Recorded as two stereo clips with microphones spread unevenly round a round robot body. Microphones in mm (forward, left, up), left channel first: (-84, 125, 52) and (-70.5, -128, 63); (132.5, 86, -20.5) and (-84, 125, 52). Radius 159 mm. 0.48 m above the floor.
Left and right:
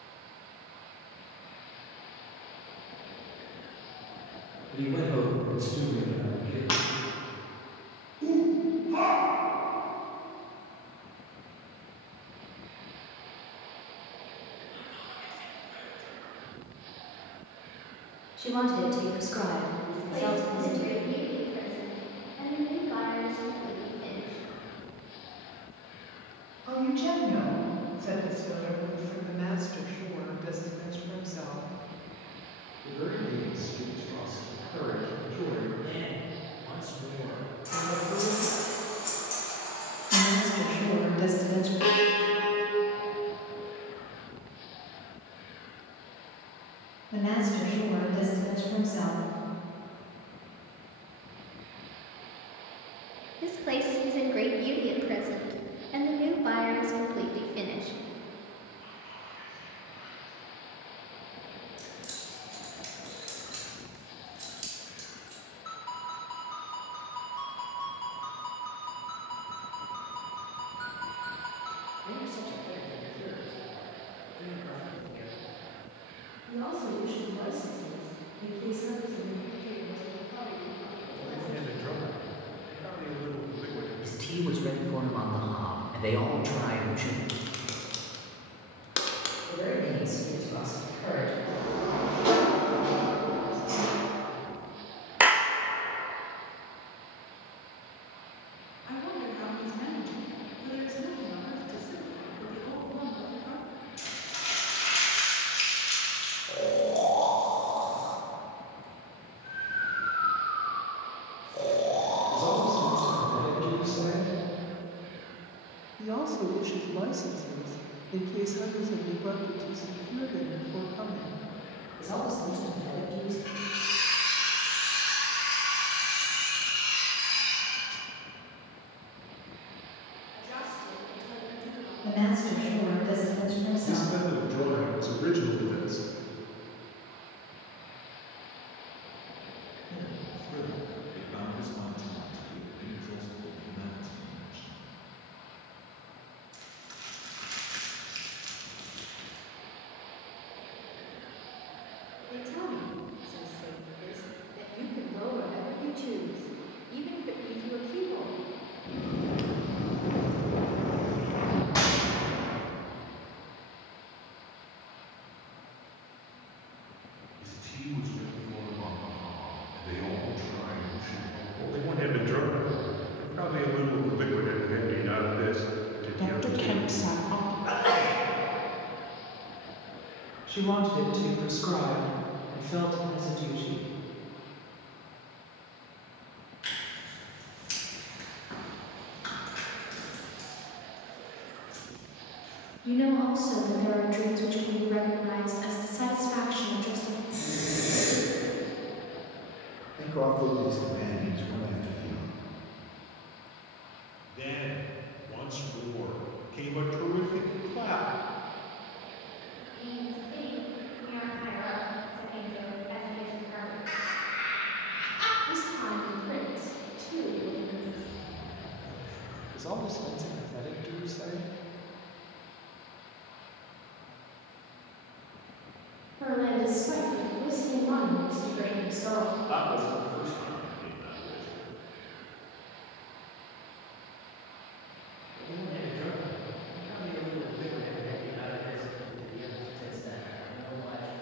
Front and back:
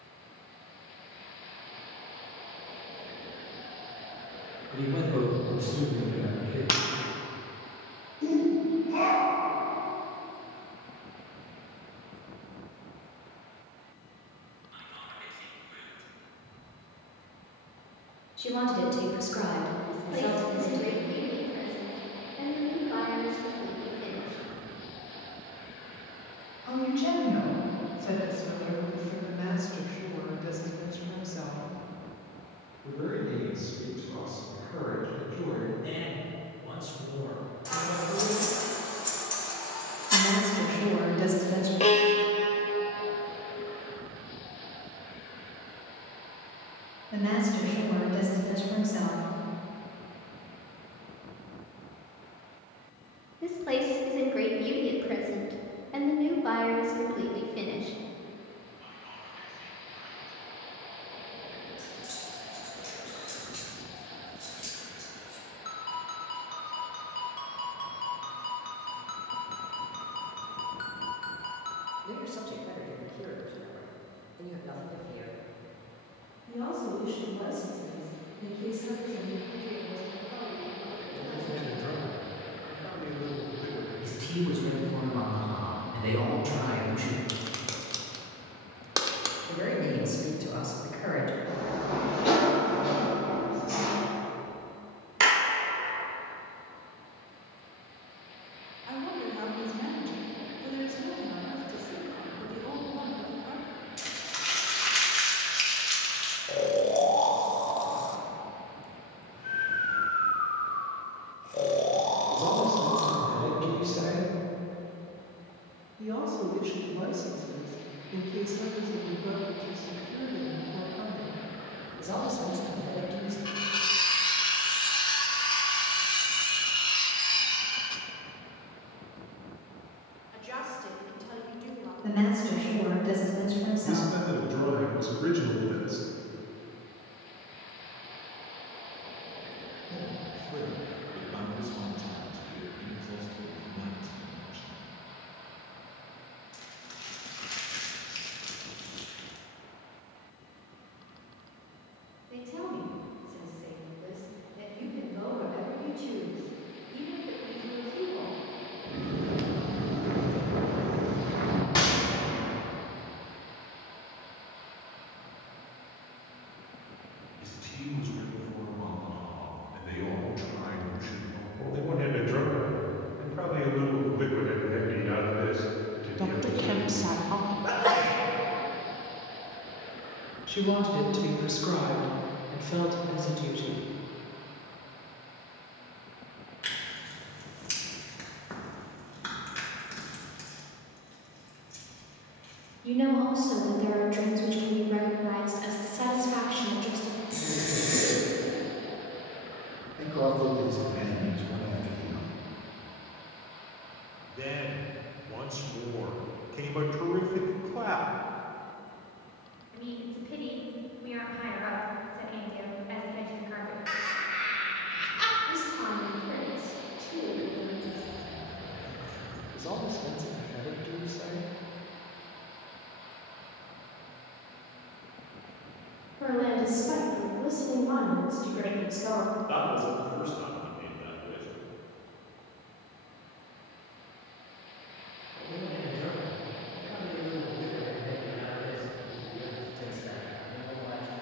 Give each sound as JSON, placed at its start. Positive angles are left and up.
{"t": 4.7, "sound": "a man speaking", "azimuth_deg": 95, "distance_m": 1.2}
{"t": 6.7, "sound": "breaking glass", "azimuth_deg": 45, "distance_m": 1.0}
{"t": 8.2, "sound": "a shout", "azimuth_deg": -25, "distance_m": 1.0}
{"t": 14.7, "sound": "whispering", "azimuth_deg": 120, "distance_m": 1.2}
{"t": 18.4, "sound": "a woman speaking", "azimuth_deg": 5, "distance_m": 1.4}
{"t": 19.9, "sound": "a woman speaking", "azimuth_deg": 35, "distance_m": 1.3}
{"t": 26.6, "sound": "a woman speaking", "azimuth_deg": -30, "distance_m": 1.8}
{"t": 29.2, "sound": "a woman speaking", "azimuth_deg": 0, "distance_m": 1.0}
{"t": 32.8, "sound": "a man speaking", "azimuth_deg": -70, "distance_m": 1.4}
{"t": 35.8, "sound": "a man speaking", "azimuth_deg": -10, "distance_m": 1.3}
{"t": 37.6, "sound": "scissors", "azimuth_deg": 45, "distance_m": 1.6}
{"t": 40.1, "sound": "a woman speaking", "azimuth_deg": 70, "distance_m": 1.1}
{"t": 41.8, "sound": "a violin", "azimuth_deg": 50, "distance_m": 0.6}
{"t": 47.1, "sound": "a woman speaking", "azimuth_deg": 45, "distance_m": 2.0}
{"t": 53.4, "sound": "a woman speaking", "azimuth_deg": -65, "distance_m": 0.7}
{"t": 58.8, "sound": "whispering", "azimuth_deg": 105, "distance_m": 1.7}
{"t": 61.8, "sound": "keys jangling", "azimuth_deg": -95, "distance_m": 1.7}
{"t": 65.7, "sound": "a ringtone", "azimuth_deg": 15, "distance_m": 1.0}
{"t": 72.0, "sound": "a man speaking", "azimuth_deg": 90, "distance_m": 1.7}
{"t": 76.5, "sound": "a woman speaking", "azimuth_deg": -65, "distance_m": 1.9}
{"t": 79.5, "sound": "a woman speaking", "azimuth_deg": 95, "distance_m": 1.8}
{"t": 81.1, "sound": "a man speaking", "azimuth_deg": 0, "distance_m": 1.0}
{"t": 84.0, "sound": "a man speaking", "azimuth_deg": -175, "distance_m": 1.0}
{"t": 87.3, "sound": "a crack", "azimuth_deg": 80, "distance_m": 0.7}
{"t": 89.5, "sound": "a man speaking", "azimuth_deg": 30, "distance_m": 1.9}
{"t": 91.5, "sound": "a sliding door", "azimuth_deg": -70, "distance_m": 1.9}
{"t": 95.2, "sound": "a clap", "azimuth_deg": -170, "distance_m": 0.5}
{"t": 98.9, "sound": "a woman speaking", "azimuth_deg": 95, "distance_m": 1.3}
{"t": 104.0, "sound": "crumpling", "azimuth_deg": 55, "distance_m": 1.3}
{"t": 106.5, "sound": "snoring", "azimuth_deg": 30, "distance_m": 0.6}
{"t": 112.3, "sound": "a man speaking", "azimuth_deg": 55, "distance_m": 1.5}
{"t": 116.0, "sound": "a woman speaking", "azimuth_deg": -155, "distance_m": 0.9}
{"t": 122.0, "sound": "a man speaking", "azimuth_deg": 20, "distance_m": 1.5}
{"t": 123.5, "sound": "cutlery clinking", "azimuth_deg": 50, "distance_m": 0.5}
{"t": 130.3, "sound": "a woman speaking", "azimuth_deg": 60, "distance_m": 1.7}
{"t": 132.0, "sound": "a woman speaking", "azimuth_deg": 50, "distance_m": 2.0}
{"t": 133.8, "sound": "a man speaking", "azimuth_deg": 125, "distance_m": 1.4}
{"t": 139.9, "sound": "a man speaking", "azimuth_deg": 100, "distance_m": 1.5}
{"t": 146.5, "sound": "crumpling", "azimuth_deg": -20, "distance_m": 0.6}
{"t": 152.3, "sound": "a woman speaking", "azimuth_deg": -135, "distance_m": 1.1}
{"t": 158.9, "sound": "snoring", "azimuth_deg": 130, "distance_m": 0.5}
{"t": 161.8, "sound": "a gunshot", "azimuth_deg": 25, "distance_m": 1.2}
{"t": 167.4, "sound": "a man speaking", "azimuth_deg": -10, "distance_m": 1.5}
{"t": 171.6, "sound": "a man speaking", "azimuth_deg": -80, "distance_m": 1.0}
{"t": 176.2, "sound": "a woman speaking", "azimuth_deg": 75, "distance_m": 0.7}
{"t": 177.6, "sound": "a sneeze", "azimuth_deg": 85, "distance_m": 1.4}
{"t": 180.5, "sound": "a woman speaking", "azimuth_deg": 15, "distance_m": 1.2}
{"t": 186.6, "sound": "tearing paper", "azimuth_deg": 60, "distance_m": 1.7}
{"t": 192.8, "sound": "a woman speaking", "azimuth_deg": 105, "distance_m": 1.4}
{"t": 197.3, "sound": "a zipper", "azimuth_deg": 25, "distance_m": 2.0}
{"t": 200.0, "sound": "a man speaking", "azimuth_deg": 135, "distance_m": 1.3}
{"t": 204.3, "sound": "a man speaking", "azimuth_deg": 70, "distance_m": 0.9}
{"t": 209.7, "sound": "a woman speaking", "azimuth_deg": 25, "distance_m": 1.8}
{"t": 213.9, "sound": "laughter", "azimuth_deg": 70, "distance_m": 1.9}
{"t": 215.5, "sound": "a woman speaking", "azimuth_deg": -85, "distance_m": 1.5}
{"t": 217.8, "sound": "keys jangling", "azimuth_deg": 40, "distance_m": 1.4}
{"t": 219.5, "sound": "a man speaking", "azimuth_deg": 10, "distance_m": 0.7}
{"t": 226.2, "sound": "a woman speaking", "azimuth_deg": -20, "distance_m": 1.0}
{"t": 229.5, "sound": "a man speaking", "azimuth_deg": 10, "distance_m": 1.8}
{"t": 235.3, "sound": "a man speaking", "azimuth_deg": -50, "distance_m": 1.3}
{"t": 239.8, "sound": "a man speaking", "azimuth_deg": 15, "distance_m": 2.0}